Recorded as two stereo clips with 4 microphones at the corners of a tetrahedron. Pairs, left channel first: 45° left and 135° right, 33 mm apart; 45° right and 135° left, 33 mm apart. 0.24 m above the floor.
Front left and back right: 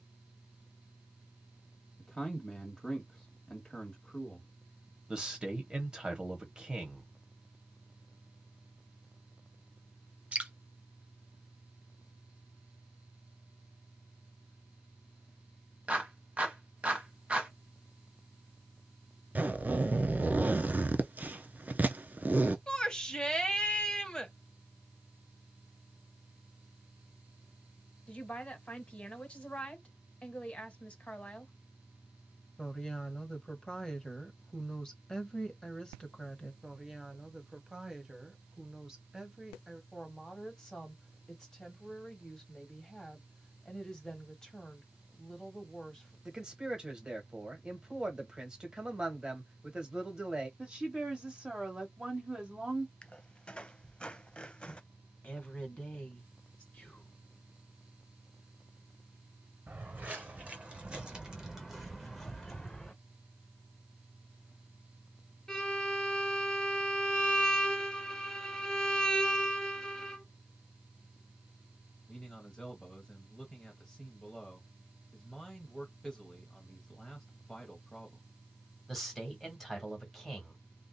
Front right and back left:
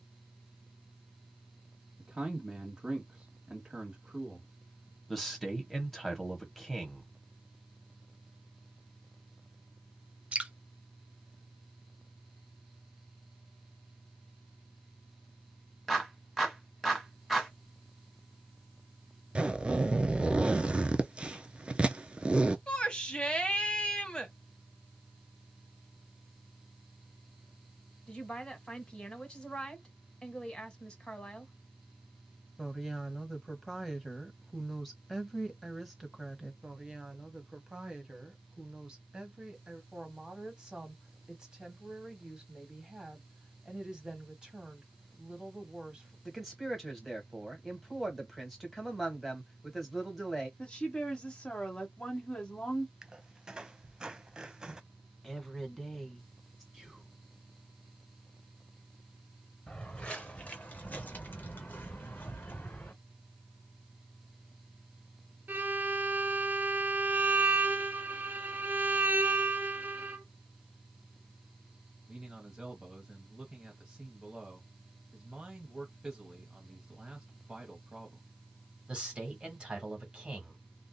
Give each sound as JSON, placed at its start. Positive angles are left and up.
{"t": 2.0, "sound": "a man speaking", "azimuth_deg": 100, "distance_m": 1.4}
{"t": 5.1, "sound": "a man speaking", "azimuth_deg": -125, "distance_m": 1.0}
{"t": 10.3, "sound": "dripping", "azimuth_deg": 180, "distance_m": 1.0}
{"t": 15.9, "sound": "a clap", "azimuth_deg": -140, "distance_m": 1.4}
{"t": 19.4, "sound": "a zipper", "azimuth_deg": -165, "distance_m": 0.5}
{"t": 22.7, "sound": "a shout", "azimuth_deg": -5, "distance_m": 1.1}
{"t": 28.1, "sound": "a woman speaking", "azimuth_deg": 10, "distance_m": 1.3}
{"t": 32.6, "sound": "a woman speaking", "azimuth_deg": 40, "distance_m": 1.2}
{"t": 36.6, "sound": "a woman speaking", "azimuth_deg": 165, "distance_m": 1.2}
{"t": 39.9, "sound": "a woman speaking", "azimuth_deg": 105, "distance_m": 1.5}
{"t": 46.2, "sound": "a man speaking", "azimuth_deg": -145, "distance_m": 1.4}
{"t": 50.6, "sound": "a woman speaking", "azimuth_deg": -95, "distance_m": 1.3}
{"t": 53.0, "sound": "a squeak", "azimuth_deg": 85, "distance_m": 0.5}
{"t": 55.2, "sound": "a woman speaking", "azimuth_deg": 40, "distance_m": 1.7}
{"t": 56.7, "sound": "whispering", "azimuth_deg": 65, "distance_m": 1.9}
{"t": 59.7, "sound": "footsteps", "azimuth_deg": -105, "distance_m": 1.3}
{"t": 65.5, "sound": "a violin", "azimuth_deg": 120, "distance_m": 1.1}
{"t": 72.1, "sound": "a man speaking", "azimuth_deg": 110, "distance_m": 1.1}
{"t": 78.9, "sound": "a man speaking", "azimuth_deg": 130, "distance_m": 1.8}